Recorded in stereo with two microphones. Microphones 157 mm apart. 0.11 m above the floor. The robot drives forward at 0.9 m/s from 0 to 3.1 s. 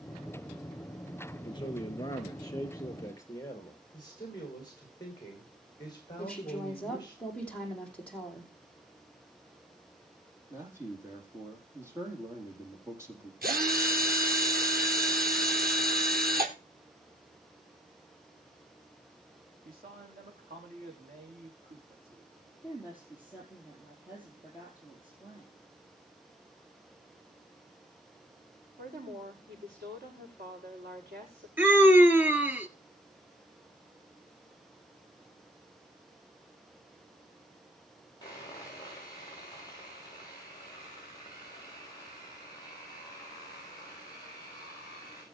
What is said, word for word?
Until the environment shapes and affects the animal. The stimulus to thinking is found. If she dries up, there'll be time enough to tell her. Matthew, therefore, is very learned in the books of the You saw in them a comedy of naive pretenses. There must be something that my cousin forgot to explain. Furthermore, he bestowed on her father largesse of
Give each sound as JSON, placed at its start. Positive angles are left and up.
{"t": 1.4, "sound": "a man speaking", "side_deg": 30, "distance_m": 2.0}
{"t": 3.9, "sound": "a man speaking", "side_deg": 25, "distance_m": 8.5}
{"t": 6.2, "sound": "a woman speaking", "side_deg": 5, "distance_m": 5.0}
{"t": 10.5, "sound": "a man speaking", "side_deg": -15, "distance_m": 4.5}
{"t": 13.4, "sound": "a drill", "side_deg": -70, "distance_m": 2.0}
{"t": 19.6, "sound": "a man speaking", "side_deg": -65, "distance_m": 5.5}
{"t": 22.6, "sound": "a woman speaking", "side_deg": -10, "distance_m": 4.0}
{"t": 28.8, "sound": "a woman speaking", "side_deg": -70, "distance_m": 8.0}
{"t": 31.6, "sound": "a scream", "side_deg": -10, "distance_m": 1.9}
{"t": 38.2, "sound": "sawing", "side_deg": 25, "distance_m": 7.5}